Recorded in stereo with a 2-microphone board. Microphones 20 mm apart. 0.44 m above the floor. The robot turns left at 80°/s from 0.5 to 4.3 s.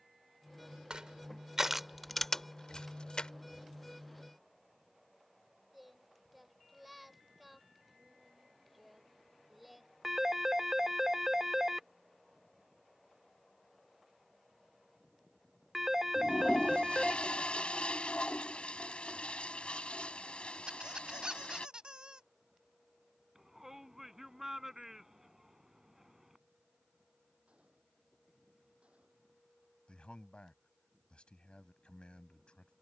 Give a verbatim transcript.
They hung back, lest he have at command a dreadful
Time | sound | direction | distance
0.9 | crushing | 50° right (ahead or behind) | ?
5.7 | singing | 5° right (ahead or behind) | ?
10.0 | a phone ringing | 20° right (ahead or behind) | ?
16.1 | a toilet flushing | 70° left (ahead or behind) | ?
20.7 | a squeak | 50° right (ahead or behind) | ?
23.4 | a shout | 15° right (ahead or behind) | ?
27.5 | a gunshot | 85° right | ?
29.9 | a man speaking | 60° left (ahead or behind) | ?